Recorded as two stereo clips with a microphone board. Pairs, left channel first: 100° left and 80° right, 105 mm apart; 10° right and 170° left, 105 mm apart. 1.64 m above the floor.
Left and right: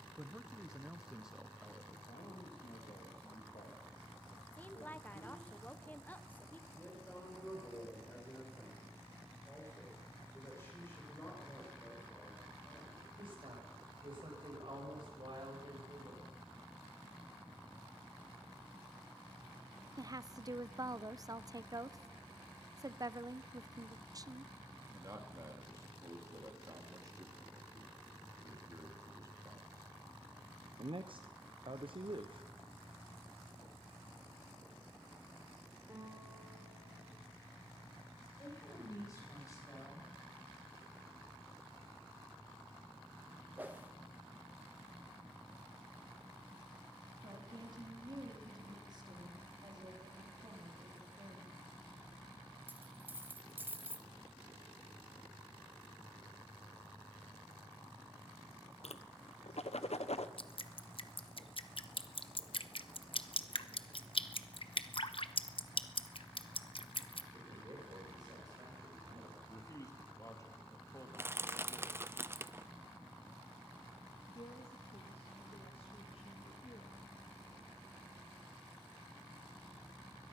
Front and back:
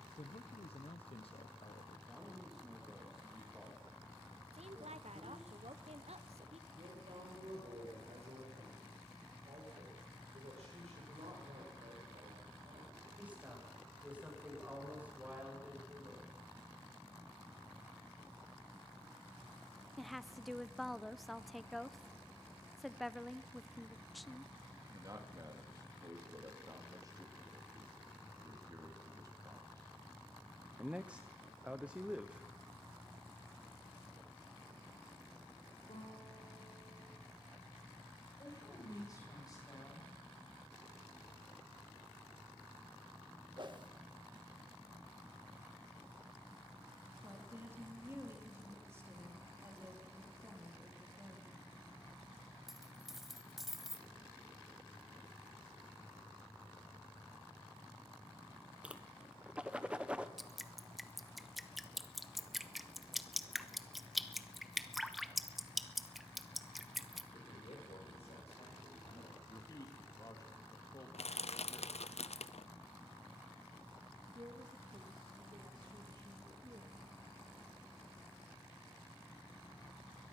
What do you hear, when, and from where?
0.2 s a man speaking: 5° left, 0.8 m
2.1 s a man speaking: 85° left, 3 m
4.5 s a woman speaking: 175° left, 0.9 m
6.8 s a man speaking: 170° left, 6.5 m
13.2 s a woman speaking: 115° right, 7.5 m
20.0 s a woman speaking: 100° right, 0.5 m
24.7 s a man speaking: 135° right, 3 m
30.8 s a man speaking: 110° right, 0.8 m
35.9 s a guitar: 15° right, 5 m
38.4 s a woman speaking: 45° left, 9 m
43.6 s a whoosh: 150° right, 1.4 m
47.2 s a woman speaking: 125° right, 3.5 m
52.7 s a dropped coin: 105° right, 1.5 m
58.8 s a whoosh: 90° left, 0.9 m
60.4 s dripping: 80° left, 1.0 m
67.3 s a man speaking: 30° right, 6.5 m
69.5 s a man speaking: 40° left, 2.5 m
71.1 s crushing: 10° right, 0.6 m
74.3 s a woman speaking: 125° left, 2 m